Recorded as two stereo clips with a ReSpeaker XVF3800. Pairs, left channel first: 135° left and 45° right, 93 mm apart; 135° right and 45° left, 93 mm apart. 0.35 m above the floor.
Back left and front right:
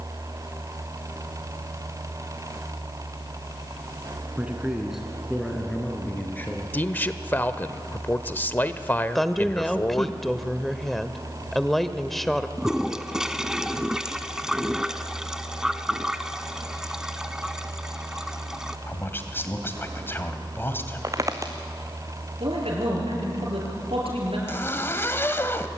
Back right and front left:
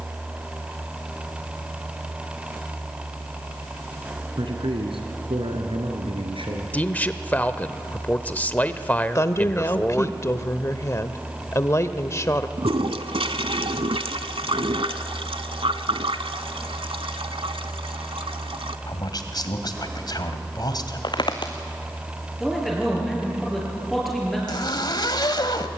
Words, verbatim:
Steamship Falcon reports a slight fire. Thunder in her now forward. Peaked over her head, and lightning shot up. How much this looks like the town of Boston. When I get home, I can probably fourteen minutes.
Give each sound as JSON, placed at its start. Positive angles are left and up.
{"t": 4.4, "sound": "a man speaking", "azimuth_deg": 25, "distance_m": 3.0}
{"t": 6.7, "sound": "a man speaking", "azimuth_deg": 175, "distance_m": 0.9}
{"t": 9.2, "sound": "a woman speaking", "azimuth_deg": -140, "distance_m": 1.1}
{"t": 12.6, "sound": "a toilet flushing", "azimuth_deg": 40, "distance_m": 0.9}
{"t": 18.9, "sound": "a man speaking", "azimuth_deg": -165, "distance_m": 2.5}
{"t": 21.0, "sound": "footsteps", "azimuth_deg": -100, "distance_m": 1.9}
{"t": 22.4, "sound": "a man speaking", "azimuth_deg": -45, "distance_m": 7.5}
{"t": 24.5, "sound": "a zipper", "azimuth_deg": -165, "distance_m": 1.2}